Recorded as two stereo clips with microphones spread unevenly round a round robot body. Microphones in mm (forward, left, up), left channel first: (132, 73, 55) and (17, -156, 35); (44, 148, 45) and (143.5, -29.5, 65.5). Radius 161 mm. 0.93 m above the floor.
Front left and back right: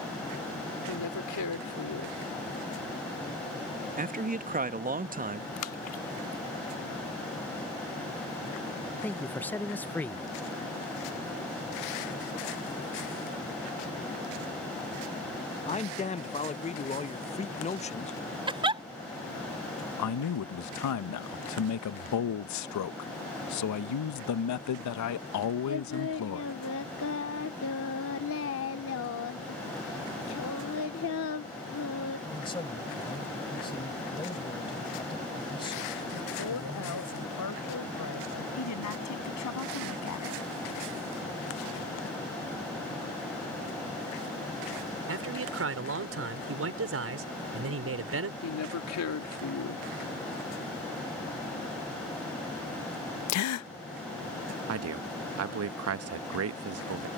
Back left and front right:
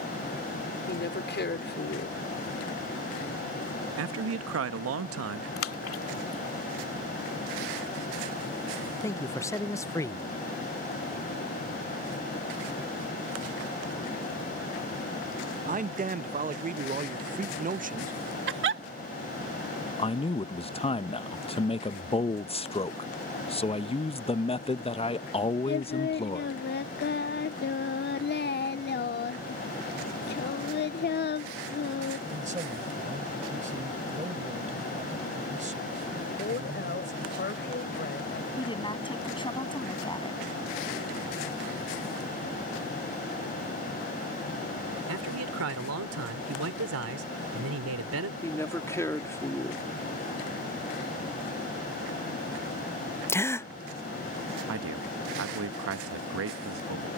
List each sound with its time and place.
0.9 s a woman speaking: 90° left
4.0 s a man speaking: 60° right
5.6 s a splash: 110° left
9.0 s a man speaking: 150° left
15.7 s a man speaking: 5° right
18.5 s a giggle: 45° right
20.0 s a man speaking: 60° left
25.7 s singing: 90° left
32.3 s a man speaking: 5° right
36.1 s a woman speaking: 85° left
38.6 s a woman speaking: 55° left
45.1 s a man speaking: 85° right
48.4 s a woman speaking: 45° left
53.3 s a gasp: 40° left
54.7 s a man speaking: 90° right